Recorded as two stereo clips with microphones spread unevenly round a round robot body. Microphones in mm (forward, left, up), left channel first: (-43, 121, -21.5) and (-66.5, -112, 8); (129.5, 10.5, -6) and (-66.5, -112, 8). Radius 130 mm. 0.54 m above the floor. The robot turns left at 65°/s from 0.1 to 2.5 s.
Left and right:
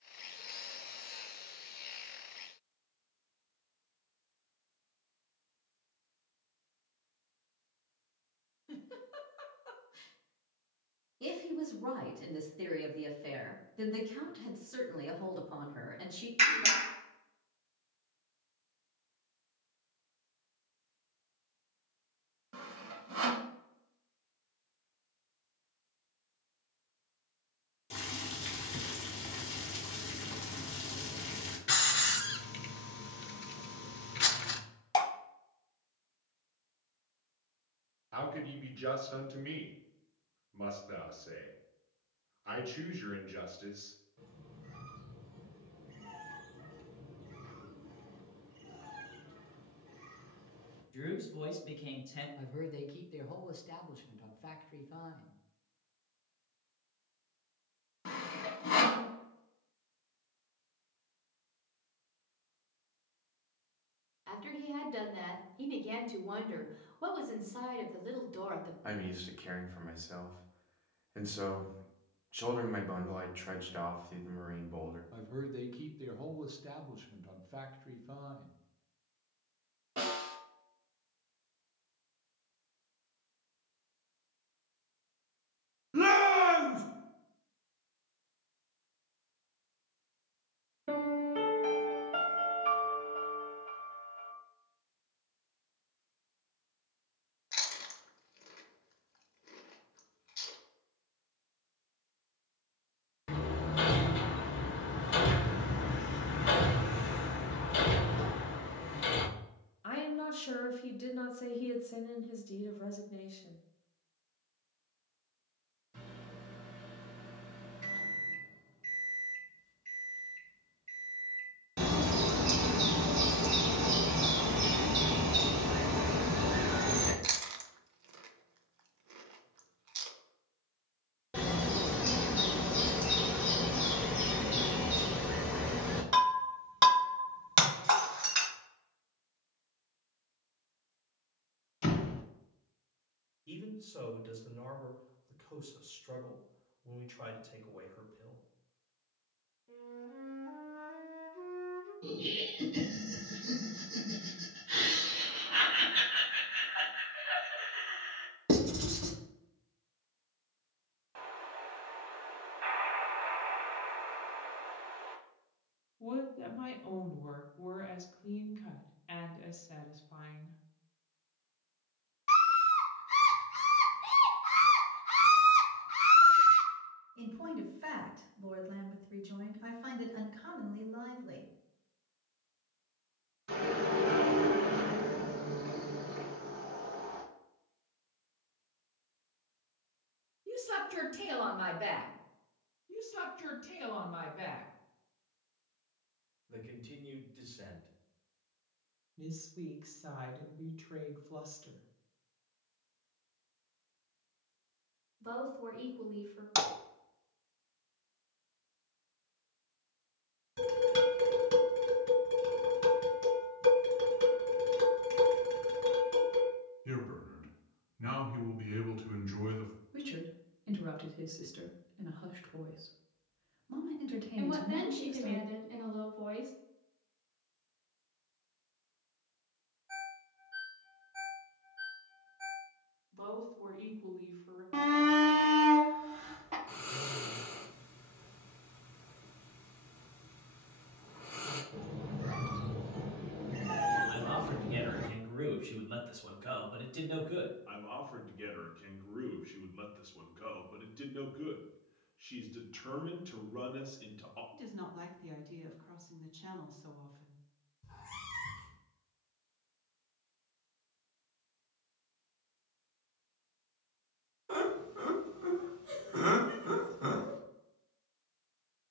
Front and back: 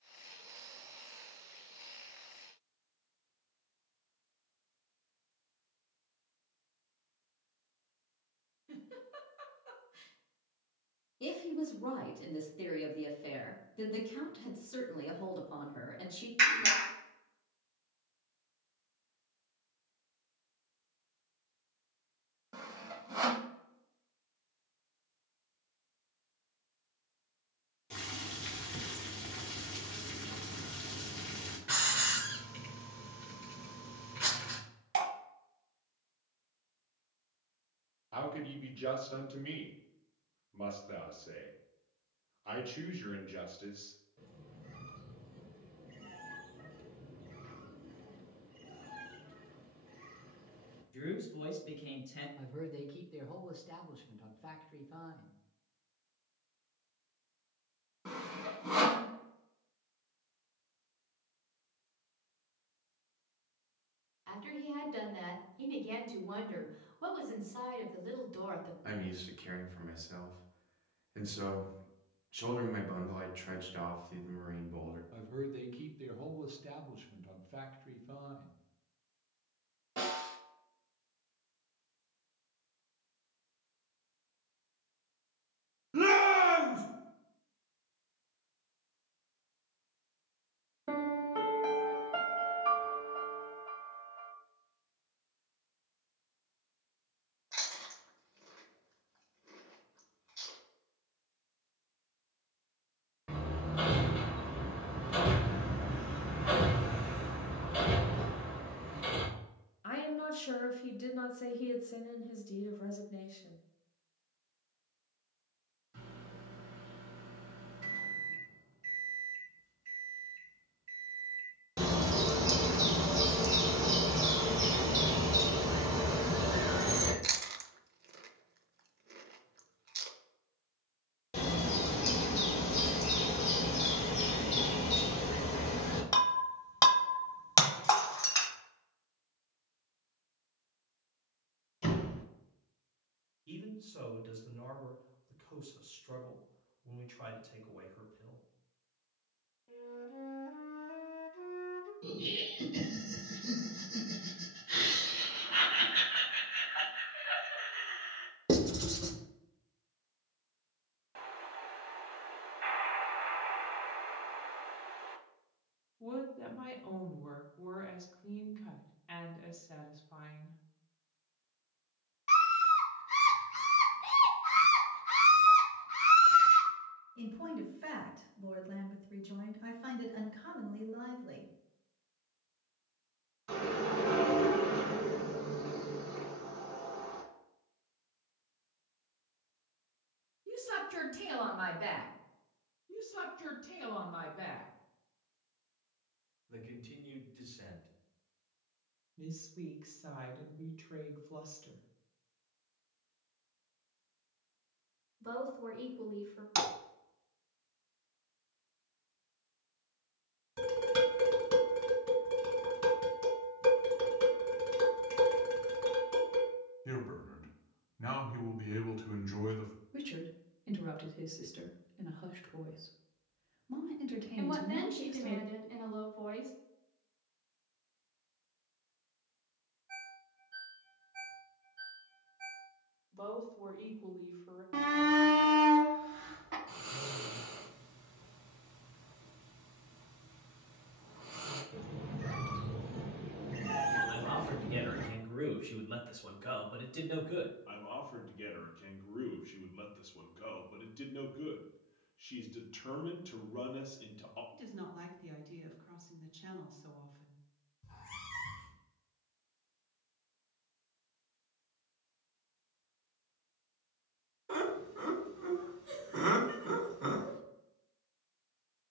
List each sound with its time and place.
8.7 s a giggle: 155° left, 1.0 m
11.2 s a woman speaking: 20° right, 1.4 m
16.4 s a clap: 155° right, 1.1 m
22.5 s sawing: 75° right, 0.5 m
27.9 s boiling: 110° left, 1.2 m
31.7 s a hiss: 130° left, 0.6 m
34.9 s dripping: 160° left, 0.7 m
38.1 s a man speaking: 95° right, 1.4 m
44.2 s a squeak: 95° right, 1.1 m
50.9 s a man speaking: 65° left, 1.2 m
52.4 s a man speaking: 125° left, 1.0 m
58.0 s sawing: 125° left, 0.8 m
64.3 s a woman speaking: 165° right, 1.3 m
68.8 s a man speaking: straight behind, 1.0 m
75.1 s a man speaking: 165° right, 0.7 m
80.0 s a snare drum: 125° right, 2 m
85.9 s a shout: 125° right, 0.8 m
90.9 s a piano: 95° right, 0.7 m
97.5 s chewing: 130° left, 0.9 m
103.3 s hammering: 125° left, 0.7 m
109.8 s a woman speaking: 55° left, 0.7 m
115.9 s a microwave: 150° right, 1.8 m
121.8 s a bird: 75° right, 1.3 m
127.2 s chewing: 95° right, 0.6 m
131.3 s a bird: 5° right, 1.1 m
136.1 s breaking glass: 45° right, 1.1 m
141.8 s a door slam: 95° left, 1.0 m
143.5 s a man speaking: 175° right, 1.6 m
149.7 s a flute: 35° right, 0.7 m
152.0 s laughter: 125° right, 2.5 m
158.5 s writing: 80° right, 1.4 m
161.2 s an explosion: 100° right, 0.8 m
166.0 s a woman speaking: 115° left, 0.9 m
172.3 s a scream: 60° left, 0.7 m
177.2 s a woman speaking: 115° right, 1.9 m
183.5 s a whoosh: 135° right, 2 m
190.5 s a woman speaking: 155° right, 1.4 m
192.9 s a woman speaking: 80° left, 1.2 m
196.5 s a man speaking: 140° right, 1.7 m
199.2 s a woman speaking: 145° right, 1.1 m
205.2 s a woman speaking: 115° right, 2 m
206.6 s a splash: 165° right, 0.8 m
210.6 s dishes clattering: 135° right, 2 m
216.8 s a man speaking: 40° right, 1.2 m
219.9 s a woman speaking: 95° right, 1.3 m
224.4 s a woman speaking: 105° right, 2 m
229.9 s a ringtone: 175° right, 1.2 m
233.1 s a woman speaking: 80° right, 1.7 m
234.7 s a shout: 155° right, 0.9 m
236.7 s snoring: 170° left, 1.2 m
241.7 s a squeak: 100° right, 1.0 m
244.1 s a man speaking: 120° right, 2.0 m
247.7 s a man speaking: 5° right, 0.7 m
254.5 s a woman speaking: 120° right, 1.4 m
257.8 s a cat meowing: 45° left, 1.2 m
264.5 s laughter: 115° right, 1.7 m